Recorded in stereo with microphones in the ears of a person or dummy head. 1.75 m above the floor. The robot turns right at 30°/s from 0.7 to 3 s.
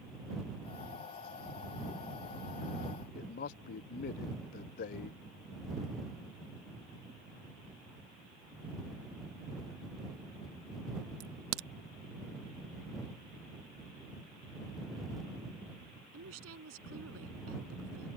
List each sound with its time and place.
3.1 s a man speaking: 45° left (ahead or behind)
11.2 s a crack: 80° right
16.1 s a woman speaking: 85° right